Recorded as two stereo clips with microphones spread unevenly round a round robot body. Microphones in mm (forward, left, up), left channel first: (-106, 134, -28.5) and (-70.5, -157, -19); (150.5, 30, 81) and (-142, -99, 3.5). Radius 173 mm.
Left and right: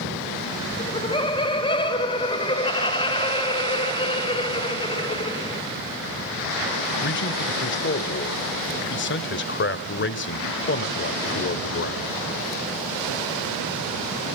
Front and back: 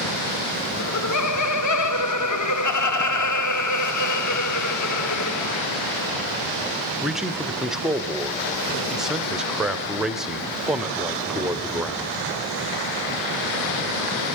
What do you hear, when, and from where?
0.8 s laughter: 30° left, 1.4 m
7.0 s a man speaking: 130° left, 1.6 m